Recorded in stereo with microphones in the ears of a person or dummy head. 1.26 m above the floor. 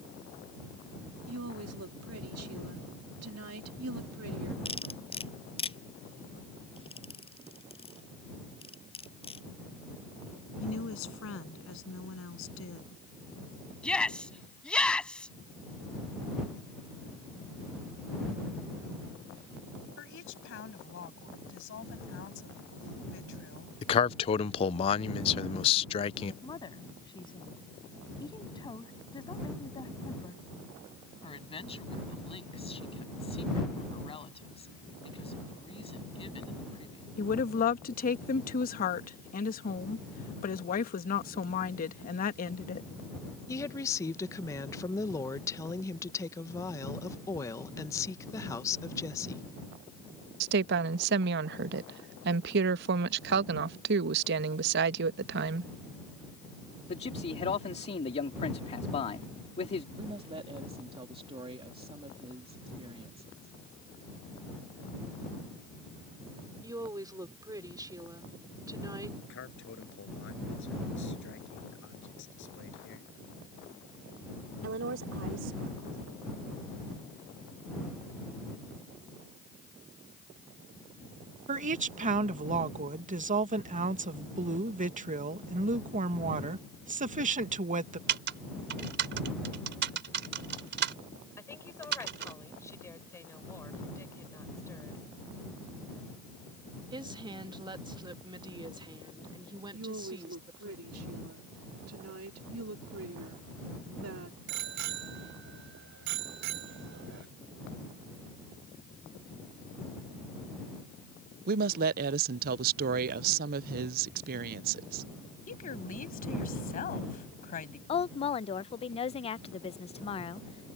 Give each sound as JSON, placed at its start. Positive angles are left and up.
{"t": 1.3, "sound": "a woman speaking", "side_deg": -80}
{"t": 4.7, "sound": "cutlery clinking", "side_deg": 30}
{"t": 10.6, "sound": "a woman speaking", "side_deg": 75}
{"t": 13.8, "sound": "a shout", "side_deg": 10}
{"t": 20.0, "sound": "a woman speaking", "side_deg": 70}
{"t": 23.8, "sound": "a man speaking", "side_deg": 30}
{"t": 26.4, "sound": "a woman speaking", "side_deg": 25}
{"t": 31.2, "sound": "a woman speaking", "side_deg": 30}
{"t": 37.2, "sound": "a woman speaking", "side_deg": 50}
{"t": 43.5, "sound": "a woman speaking", "side_deg": 20}
{"t": 50.4, "sound": "a woman speaking", "side_deg": -60}
{"t": 56.9, "sound": "a man speaking", "side_deg": 35}
{"t": 60.0, "sound": "a woman speaking", "side_deg": -25}
{"t": 66.6, "sound": "a woman speaking", "side_deg": -15}
{"t": 69.2, "sound": "a man speaking", "side_deg": 65}
{"t": 74.6, "sound": "a woman speaking", "side_deg": -65}
{"t": 81.5, "sound": "a woman speaking", "side_deg": -35}
{"t": 88.1, "sound": "typing on a keyboard", "side_deg": -60}
{"t": 91.4, "sound": "a woman speaking", "side_deg": 20}
{"t": 96.9, "sound": "a woman speaking", "side_deg": -20}
{"t": 99.7, "sound": "a woman speaking", "side_deg": -85}
{"t": 104.5, "sound": "a bicycle bell", "side_deg": -65}
{"t": 111.5, "sound": "a woman speaking", "side_deg": -50}
{"t": 115.5, "sound": "a woman speaking", "side_deg": 45}
{"t": 117.9, "sound": "a woman speaking", "side_deg": 35}